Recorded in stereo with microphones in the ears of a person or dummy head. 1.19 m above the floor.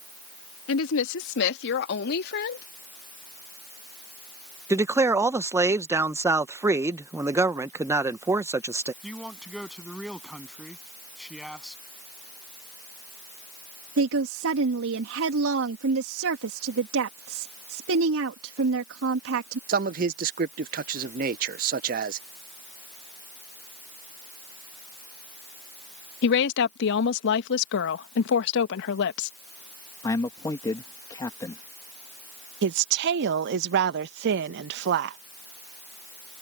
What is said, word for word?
And is Missus Smith your only friend? To declare all the slaves down south freed when the government could not enforce such a state. Do you want to go to the real country? She asked. They go suddenly and headlong from the surface to the depths, spinning out from their compact... Some of his descriptive touches of nature, such as... He raised up the almost lifeless girl and forced open her lips. I am appointed captain. His tail is rather thin and flat.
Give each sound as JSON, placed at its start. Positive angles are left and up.
{"t": 0.7, "sound": "a woman speaking", "side_deg": 70}
{"t": 4.7, "sound": "a man speaking", "side_deg": -10}
{"t": 9.0, "sound": "a man speaking", "side_deg": 5}
{"t": 14.0, "sound": "a woman speaking", "side_deg": -75}
{"t": 19.7, "sound": "a man speaking", "side_deg": -45}
{"t": 26.2, "sound": "a woman speaking", "side_deg": 60}
{"t": 30.0, "sound": "a man speaking", "side_deg": 15}
{"t": 32.6, "sound": "a woman speaking", "side_deg": -60}